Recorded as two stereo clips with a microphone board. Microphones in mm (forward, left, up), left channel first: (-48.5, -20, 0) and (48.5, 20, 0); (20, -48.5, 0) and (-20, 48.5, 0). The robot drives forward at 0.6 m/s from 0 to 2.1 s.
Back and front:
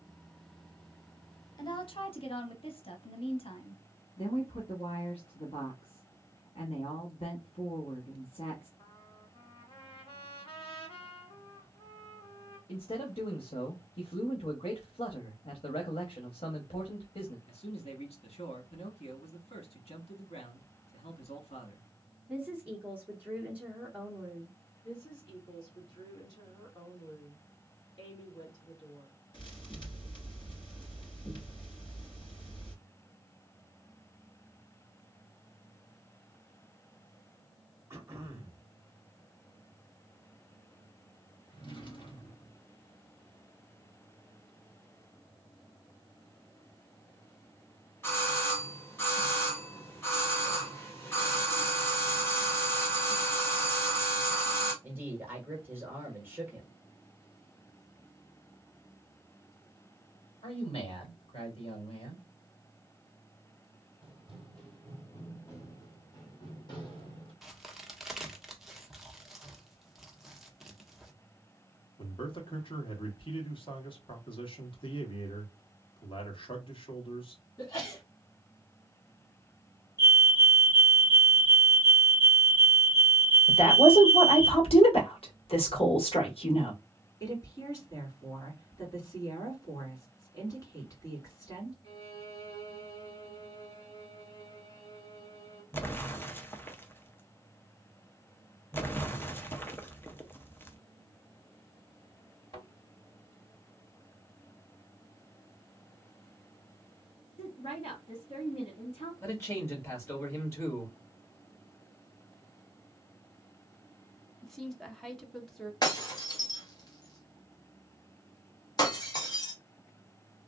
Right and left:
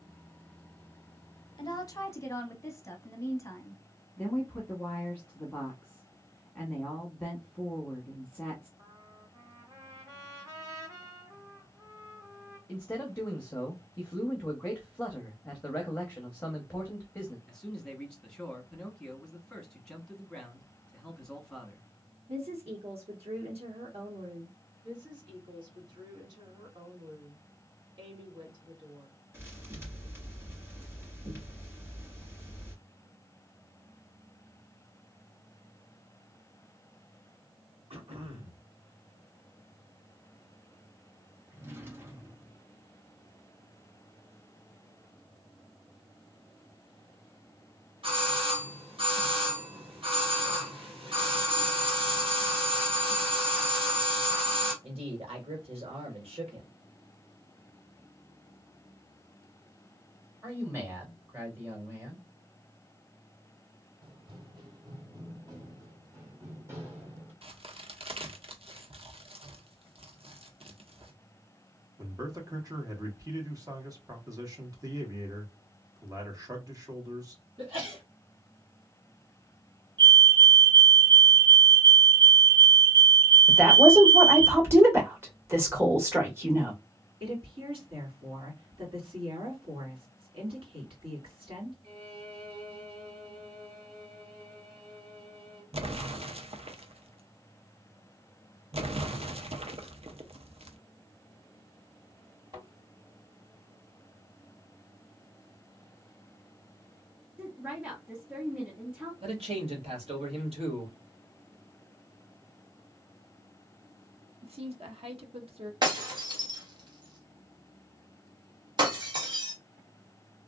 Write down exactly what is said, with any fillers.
And I'll try to get on with this stuff in the meantime. Then we put the wires to the box, and they all bent forward and sat. Instead of doing so, he flew into a great flutter at the recollection of some important business. As soon as they reached the shore, Pinocchio was the first to jump to the ground to help his old father. Missus Eagles withdrew into her own room. Missus Eagles withdrew into her own room. Amy went to the door. Indeed, I gripped his arm and shook him. "Are you mad?" cried the young man. When Bertha Kircher had repeated Usanga's proposition to the aviator, the latter shrugged his shoulders. That wasn't what I popped in about, this coal strike, you know. It appears, therefore, that the Sierra forests indicate the extent... Right up this very minute and tell... But a change had passed over him, too. It seems the height of the observation...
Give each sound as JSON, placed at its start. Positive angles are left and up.
{"t": 1.6, "sound": "a woman speaking", "azimuth_deg": -110, "distance_m": 0.7}
{"t": 4.2, "sound": "a woman speaking", "azimuth_deg": -145, "distance_m": 1.1}
{"t": 8.8, "sound": "a trumpet", "azimuth_deg": 170, "distance_m": 1.8}
{"t": 12.7, "sound": "a man speaking", "azimuth_deg": -145, "distance_m": 0.9}
{"t": 17.5, "sound": "a man speaking", "azimuth_deg": -150, "distance_m": 1.2}
{"t": 22.3, "sound": "a woman speaking", "azimuth_deg": 105, "distance_m": 1.1}
{"t": 24.8, "sound": "a woman speaking", "azimuth_deg": 155, "distance_m": 2.5}
{"t": 29.3, "sound": "a thud", "azimuth_deg": 175, "distance_m": 2.5}
{"t": 37.9, "sound": "throat clearing", "azimuth_deg": 85, "distance_m": 1.1}
{"t": 41.5, "sound": "a drawer", "azimuth_deg": 175, "distance_m": 1.1}
{"t": 48.0, "sound": "a doorbell", "azimuth_deg": 135, "distance_m": 1.2}
{"t": 54.8, "sound": "a man speaking", "azimuth_deg": 90, "distance_m": 1.2}
{"t": 60.4, "sound": "a man speaking", "azimuth_deg": 180, "distance_m": 2.5}
{"t": 64.0, "sound": "running footsteps", "azimuth_deg": 105, "distance_m": 1.7}
{"t": 67.4, "sound": "a crack", "azimuth_deg": 110, "distance_m": 0.8}
{"t": 72.0, "sound": "a man speaking", "azimuth_deg": 170, "distance_m": 1.3}
{"t": 77.6, "sound": "a sneeze", "azimuth_deg": 150, "distance_m": 1.6}
{"t": 80.0, "sound": "a fire alarm", "azimuth_deg": 150, "distance_m": 1.8}
{"t": 83.5, "sound": "a woman speaking", "azimuth_deg": 175, "distance_m": 1.8}
{"t": 87.2, "sound": "a woman speaking", "azimuth_deg": 145, "distance_m": 2.5}
{"t": 91.8, "sound": "a violin", "azimuth_deg": 150, "distance_m": 2.5}
{"t": 95.7, "sound": "an explosion", "azimuth_deg": 135, "distance_m": 0.6}
{"t": 102.5, "sound": "a thud", "azimuth_deg": 160, "distance_m": 2.5}
{"t": 107.4, "sound": "a woman speaking", "azimuth_deg": -165, "distance_m": 2.0}
{"t": 109.2, "sound": "a man speaking", "azimuth_deg": 135, "distance_m": 1.7}
{"t": 114.4, "sound": "a woman speaking", "azimuth_deg": 115, "distance_m": 0.9}
{"t": 115.8, "sound": "breaking glass", "azimuth_deg": 155, "distance_m": 1.0}